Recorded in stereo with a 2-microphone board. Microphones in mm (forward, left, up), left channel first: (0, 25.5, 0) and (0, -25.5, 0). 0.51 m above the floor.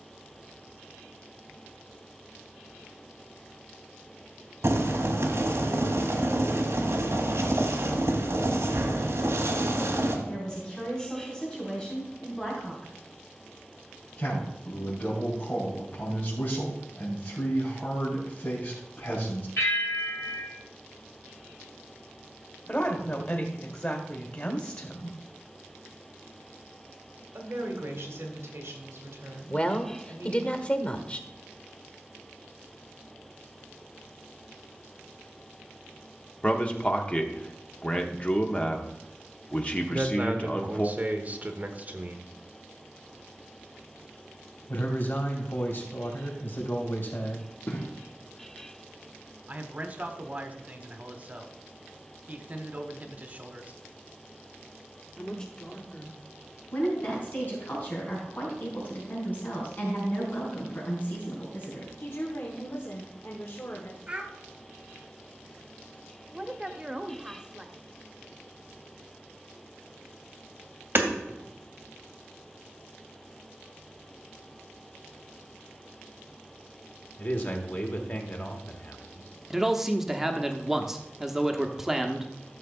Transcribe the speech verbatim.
There was a curious social situation in Black Hawk. Count blew a double call upon his whistle, and three hard-faced peasants. But I don't know anything exactly against him. A very gracious invitation was returned. Well, he did not say much. From his pocket, Grant drew a map, which he proceeded to unfold. Ned stood next to me. But her resigned voice brought her, as the doorway said. I have wrenched off the wire for things and I hold it so. He extended it over the tip of his shoulders. How much darker? Women at that stage of culture are quite able to defend themselves and have no welcome for unseasonable visitors. He drew rein and listened, and was sure of it. Ah. What about your own past life? It is, I believe, a thing that often happens. It all seems to happen at once, as though it were planned.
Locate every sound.
4.6 s boiling: 65° right (ahead or behind), 1.5 m
10.3 s a woman speaking: 10° left (ahead or behind), 4 m
14.2 s a man speaking: 30° left (ahead or behind), 3.5 m
19.6 s a bell: 65° left (ahead or behind), 2.5 m
22.7 s a woman speaking: 45° left (ahead or behind), 1.7 m
27.3 s a woman speaking: 60° right (ahead or behind), 2.5 m
29.5 s a woman speaking: 25° left (ahead or behind), 1.2 m
36.4 s a man speaking: 25° left (ahead or behind), 1.0 m
39.9 s a man speaking: 35° right (ahead or behind), 1.1 m
44.7 s a man speaking: 50° left (ahead or behind), 3 m
47.7 s an explosion: 50° left (ahead or behind), 4.5 m
49.5 s a man speaking: 30° right (ahead or behind), 1.2 m
55.2 s a woman speaking: 15° left (ahead or behind), 1.4 m
56.7 s a woman speaking: 35° left (ahead or behind), 5 m
62.0 s a woman speaking: 45° left (ahead or behind), 1.4 m
64.1 s a child speaking: 20° right (ahead or behind), 1.3 m
66.3 s a woman speaking: 15° right (ahead or behind), 1.0 m
71.0 s hammering: 50° right (ahead or behind), 2 m
77.2 s a man speaking: 45° left (ahead or behind), 1.6 m
79.5 s a man speaking: 10° right (ahead or behind), 1.0 m